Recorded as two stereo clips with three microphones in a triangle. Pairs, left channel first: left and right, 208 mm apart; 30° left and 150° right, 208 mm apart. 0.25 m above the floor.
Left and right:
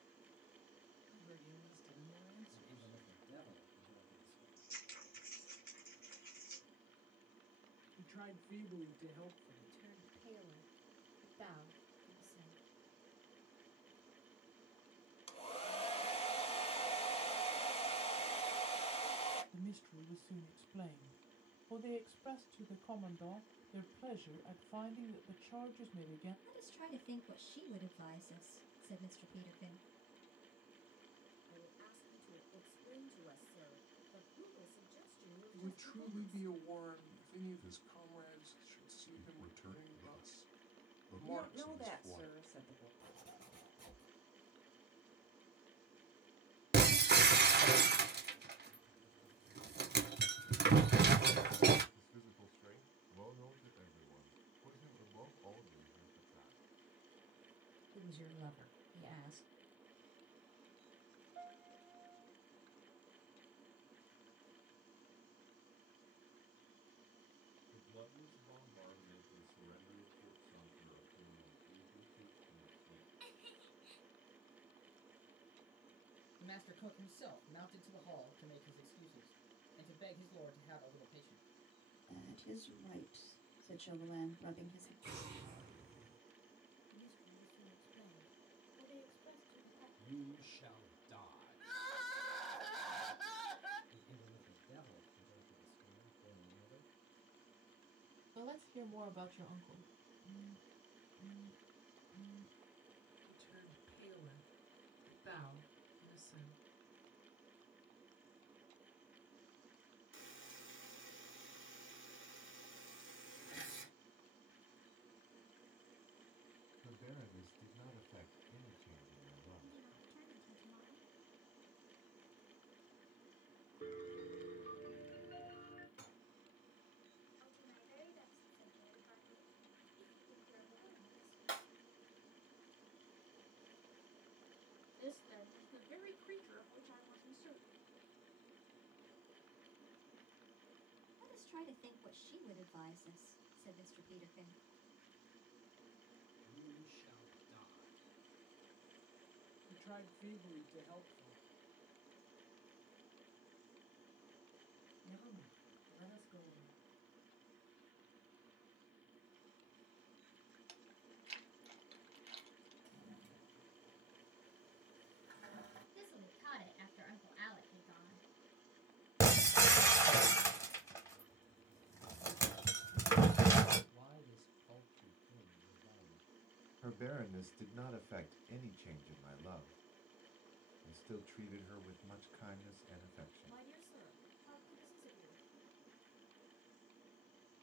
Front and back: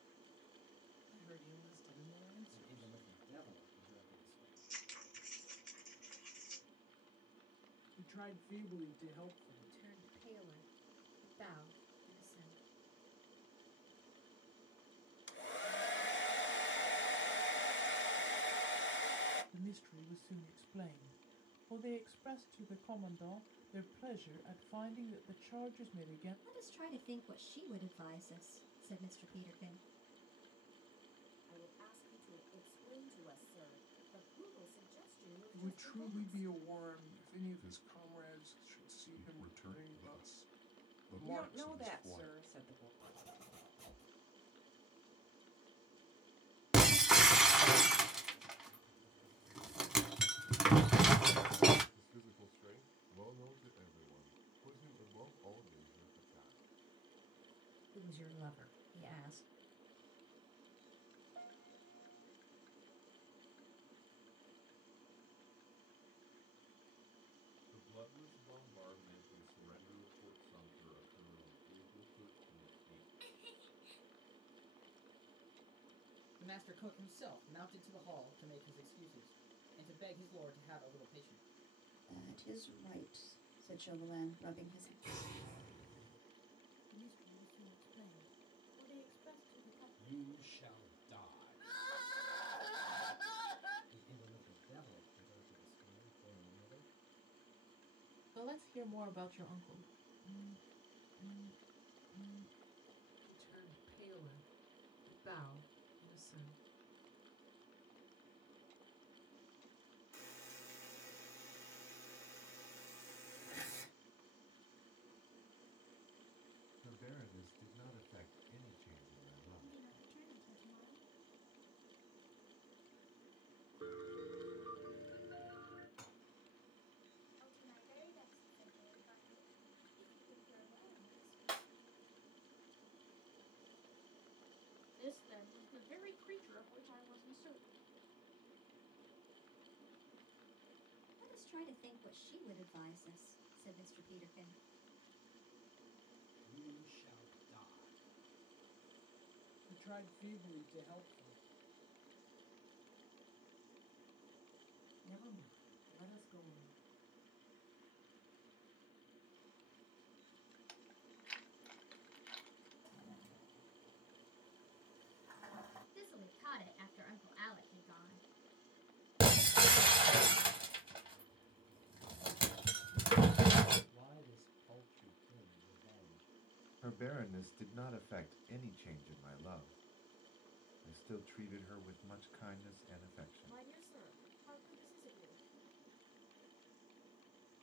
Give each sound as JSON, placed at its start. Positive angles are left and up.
{"t": 1.1, "sound": "a man speaking", "azimuth_deg": -60, "distance_m": 1.9}
{"t": 2.5, "sound": "a man speaking", "azimuth_deg": 135, "distance_m": 2.5}
{"t": 4.6, "sound": "scissors", "azimuth_deg": 120, "distance_m": 2.5}
{"t": 8.0, "sound": "a woman speaking", "azimuth_deg": -35, "distance_m": 1.8}
{"t": 9.6, "sound": "a woman speaking", "azimuth_deg": -105, "distance_m": 1.1}
{"t": 15.3, "sound": "a hair dryer", "azimuth_deg": 35, "distance_m": 0.6}
{"t": 19.5, "sound": "a woman speaking", "azimuth_deg": 150, "distance_m": 1.1}
{"t": 26.4, "sound": "a woman speaking", "azimuth_deg": 140, "distance_m": 2.0}
{"t": 31.5, "sound": "a woman speaking", "azimuth_deg": 110, "distance_m": 2.5}
{"t": 35.5, "sound": "a man speaking", "azimuth_deg": 65, "distance_m": 1.0}
{"t": 41.2, "sound": "a woman speaking", "azimuth_deg": 140, "distance_m": 1.2}
{"t": 43.0, "sound": "a zipper", "azimuth_deg": 120, "distance_m": 3.0}
{"t": 46.7, "sound": "breaking glass", "azimuth_deg": -60, "distance_m": 0.7}
{"t": 52.0, "sound": "a man speaking", "azimuth_deg": 170, "distance_m": 1.1}
{"t": 57.9, "sound": "a woman speaking", "azimuth_deg": -85, "distance_m": 1.3}
{"t": 61.4, "sound": "a piano", "azimuth_deg": 115, "distance_m": 2.0}
{"t": 67.7, "sound": "a man speaking", "azimuth_deg": 130, "distance_m": 3.0}
{"t": 73.2, "sound": "a giggle", "azimuth_deg": -5, "distance_m": 2.0}
{"t": 76.4, "sound": "a man speaking", "azimuth_deg": 145, "distance_m": 2.0}
{"t": 82.1, "sound": "a woman speaking", "azimuth_deg": 75, "distance_m": 1.5}
{"t": 85.0, "sound": "an explosion", "azimuth_deg": -35, "distance_m": 2.0}
{"t": 86.9, "sound": "a woman speaking", "azimuth_deg": 115, "distance_m": 1.9}
{"t": 90.0, "sound": "a man speaking", "azimuth_deg": 45, "distance_m": 1.4}
{"t": 91.6, "sound": "crying", "azimuth_deg": 0, "distance_m": 0.8}
{"t": 93.9, "sound": "a man speaking", "azimuth_deg": 110, "distance_m": 2.5}
{"t": 98.3, "sound": "a woman speaking", "azimuth_deg": -115, "distance_m": 1.0}
{"t": 100.2, "sound": "a phone buzzing", "azimuth_deg": 105, "distance_m": 2.0}
{"t": 103.3, "sound": "a woman speaking", "azimuth_deg": 100, "distance_m": 3.0}
{"t": 110.1, "sound": "a buzzer", "azimuth_deg": 105, "distance_m": 1.3}
{"t": 116.8, "sound": "a man speaking", "azimuth_deg": 45, "distance_m": 1.8}
{"t": 119.6, "sound": "a woman speaking", "azimuth_deg": -25, "distance_m": 2.0}
{"t": 123.8, "sound": "a piano", "azimuth_deg": 140, "distance_m": 0.6}
{"t": 126.0, "sound": "dishes clattering", "azimuth_deg": 120, "distance_m": 1.6}
{"t": 127.4, "sound": "a woman speaking", "azimuth_deg": 95, "distance_m": 2.0}
{"t": 131.5, "sound": "breaking glass", "azimuth_deg": 115, "distance_m": 2.0}
{"t": 135.0, "sound": "a woman speaking", "azimuth_deg": 130, "distance_m": 2.5}
{"t": 141.2, "sound": "a woman speaking", "azimuth_deg": -25, "distance_m": 1.8}
{"t": 146.4, "sound": "a man speaking", "azimuth_deg": 110, "distance_m": 2.0}
{"t": 149.7, "sound": "a woman speaking", "azimuth_deg": 40, "distance_m": 1.1}
{"t": 155.0, "sound": "a woman speaking", "azimuth_deg": 90, "distance_m": 2.0}
{"t": 160.7, "sound": "chewing", "azimuth_deg": -50, "distance_m": 0.7}
{"t": 162.8, "sound": "a toilet flushing", "azimuth_deg": -75, "distance_m": 0.7}
{"t": 165.9, "sound": "a woman speaking", "azimuth_deg": -70, "distance_m": 1.9}
{"t": 169.2, "sound": "breaking glass", "azimuth_deg": 160, "distance_m": 0.9}
{"t": 173.9, "sound": "a man speaking", "azimuth_deg": -135, "distance_m": 1.0}
{"t": 176.8, "sound": "a man speaking", "azimuth_deg": -35, "distance_m": 1.0}
{"t": 183.5, "sound": "a woman speaking", "azimuth_deg": 140, "distance_m": 3.0}